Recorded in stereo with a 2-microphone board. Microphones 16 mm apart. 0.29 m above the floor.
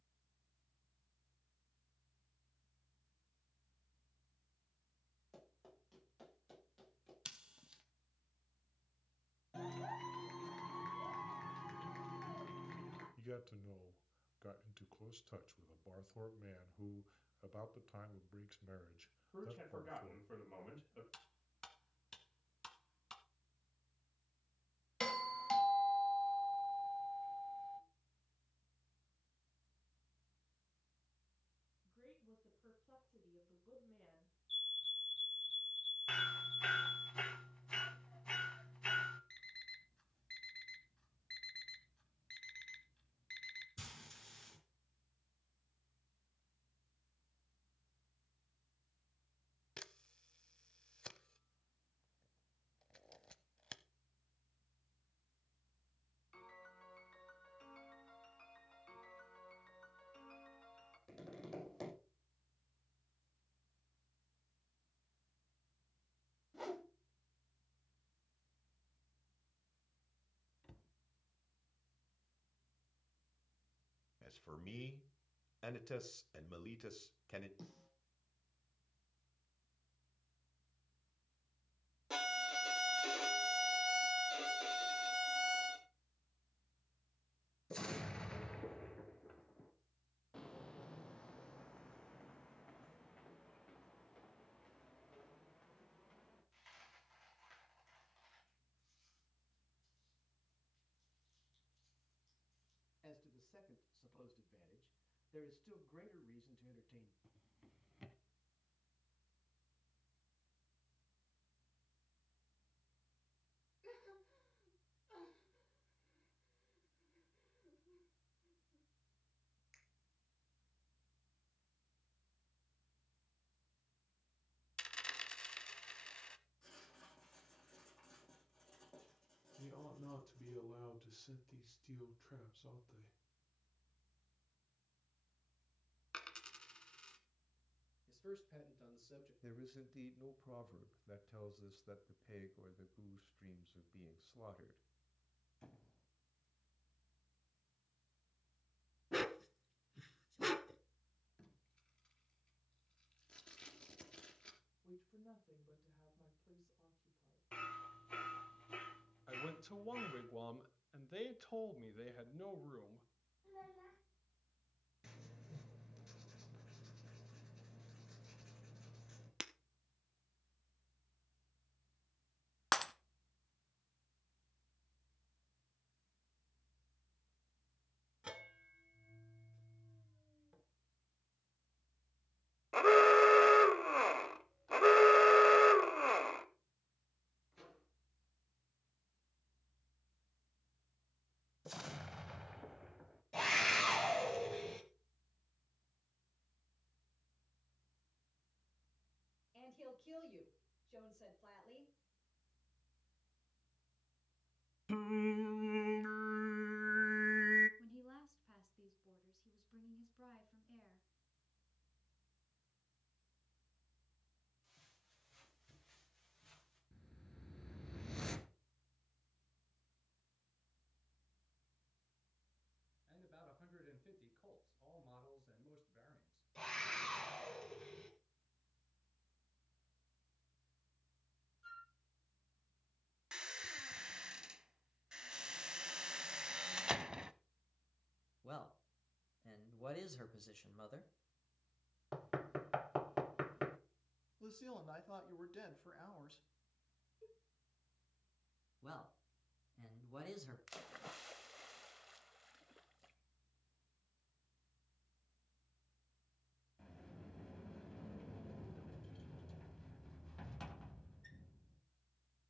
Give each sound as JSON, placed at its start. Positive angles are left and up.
{"t": 5.3, "sound": "running footsteps", "side_deg": 5, "distance_m": 10.0}
{"t": 7.2, "sound": "scissors", "side_deg": -60, "distance_m": 1.3}
{"t": 9.5, "sound": "a clap", "side_deg": 25, "distance_m": 4.5}
{"t": 13.2, "sound": "a man speaking", "side_deg": -40, "distance_m": 1.1}
{"t": 19.3, "sound": "a man speaking", "side_deg": 20, "distance_m": 6.5}
{"t": 21.1, "sound": "cutlery clinking", "side_deg": 30, "distance_m": 1.5}
{"t": 25.0, "sound": "a doorbell", "side_deg": 40, "distance_m": 2.0}
{"t": 31.9, "sound": "a woman speaking", "side_deg": 20, "distance_m": 3.5}
{"t": 34.5, "sound": "a fire alarm", "side_deg": -5, "distance_m": 5.0}
{"t": 36.1, "sound": "hammering", "side_deg": 60, "distance_m": 1.0}
{"t": 39.3, "sound": "an alarm clock", "side_deg": 40, "distance_m": 1.2}
{"t": 43.8, "sound": "frying", "side_deg": 15, "distance_m": 4.5}
{"t": 49.8, "sound": "a camera shutter", "side_deg": 60, "distance_m": 0.6}
{"t": 56.3, "sound": "a piano", "side_deg": 50, "distance_m": 1.9}
{"t": 61.1, "sound": "tapping", "side_deg": 30, "distance_m": 6.0}
{"t": 66.5, "sound": "a whoosh", "side_deg": -10, "distance_m": 1.2}
{"t": 70.6, "sound": "a cupboard door", "side_deg": 30, "distance_m": 0.5}
{"t": 74.2, "sound": "a man speaking", "side_deg": 25, "distance_m": 1.2}
{"t": 77.6, "sound": "a snare drum", "side_deg": -15, "distance_m": 9.5}
{"t": 82.1, "sound": "a violin", "side_deg": -35, "distance_m": 2.0}
{"t": 87.7, "sound": "an explosion", "side_deg": 50, "distance_m": 2.0}
{"t": 90.3, "sound": "footsteps", "side_deg": 40, "distance_m": 0.6}
{"t": 96.5, "sound": "a dropped coin", "side_deg": -5, "distance_m": 9.0}
{"t": 103.0, "sound": "a man speaking", "side_deg": 35, "distance_m": 2.0}
{"t": 107.2, "sound": "a drawer", "side_deg": -15, "distance_m": 1.5}
{"t": 113.8, "sound": "a gasp", "side_deg": 65, "distance_m": 3.5}
{"t": 119.7, "sound": "a finger snap", "side_deg": -15, "distance_m": 5.5}
{"t": 124.8, "sound": "a dropped coin", "side_deg": 65, "distance_m": 0.7}
{"t": 126.6, "sound": "writing", "side_deg": 30, "distance_m": 5.5}
{"t": 129.6, "sound": "a man speaking", "side_deg": 10, "distance_m": 6.5}
{"t": 136.1, "sound": "a dropped coin", "side_deg": 65, "distance_m": 1.6}
{"t": 138.1, "sound": "a man speaking", "side_deg": -5, "distance_m": 5.5}
{"t": 139.4, "sound": "a man speaking", "side_deg": -20, "distance_m": 1.0}
{"t": 145.6, "sound": "a squeak", "side_deg": 55, "distance_m": 0.8}
{"t": 149.1, "sound": "a dog barking", "side_deg": 0, "distance_m": 0.6}
{"t": 151.4, "sound": "tape being pulled", "side_deg": 75, "distance_m": 3.5}
{"t": 154.8, "sound": "a woman speaking", "side_deg": 0, "distance_m": 8.0}
{"t": 157.5, "sound": "hammering", "side_deg": 85, "distance_m": 2.0}
{"t": 159.3, "sound": "a man speaking", "side_deg": 10, "distance_m": 1.1}
{"t": 163.4, "sound": "a child speaking", "side_deg": 20, "distance_m": 8.5}
{"t": 165.0, "sound": "writing", "side_deg": -30, "distance_m": 3.0}
{"t": 169.4, "sound": "breaking glass", "side_deg": -40, "distance_m": 0.7}
{"t": 172.7, "sound": "breaking glass", "side_deg": 20, "distance_m": 1.0}
{"t": 178.2, "sound": "a bell", "side_deg": -80, "distance_m": 0.8}
{"t": 182.7, "sound": "an alarm", "side_deg": 20, "distance_m": 0.7}
{"t": 187.5, "sound": "a microwave", "side_deg": 0, "distance_m": 5.0}
{"t": 191.7, "sound": "an explosion", "side_deg": -20, "distance_m": 0.9}
{"t": 193.3, "sound": "a scream", "side_deg": 25, "distance_m": 1.8}
{"t": 199.5, "sound": "a woman speaking", "side_deg": 20, "distance_m": 8.0}
{"t": 204.9, "sound": "singing", "side_deg": -5, "distance_m": 0.7}
{"t": 207.8, "sound": "a woman speaking", "side_deg": -10, "distance_m": 3.0}
{"t": 214.6, "sound": "footsteps", "side_deg": -5, "distance_m": 6.0}
{"t": 216.9, "sound": "a whoosh", "side_deg": 30, "distance_m": 0.9}
{"t": 223.1, "sound": "a man speaking", "side_deg": -35, "distance_m": 4.5}
{"t": 226.6, "sound": "a scream", "side_deg": 35, "distance_m": 3.5}
{"t": 231.6, "sound": "a flute", "side_deg": 25, "distance_m": 7.5}
{"t": 233.3, "sound": "a squeak", "side_deg": -55, "distance_m": 0.6}
{"t": 238.4, "sound": "a man speaking", "side_deg": 25, "distance_m": 1.3}
{"t": 242.1, "sound": "knocking", "side_deg": -25, "distance_m": 0.6}
{"t": 244.4, "sound": "a woman speaking", "side_deg": 45, "distance_m": 2.0}
{"t": 247.2, "sound": "a cowbell", "side_deg": -15, "distance_m": 4.5}
{"t": 248.8, "sound": "a man speaking", "side_deg": -15, "distance_m": 3.0}
{"t": 250.7, "sound": "a splash", "side_deg": -10, "distance_m": 0.8}
{"t": 256.8, "sound": "a sliding door", "side_deg": 30, "distance_m": 1.7}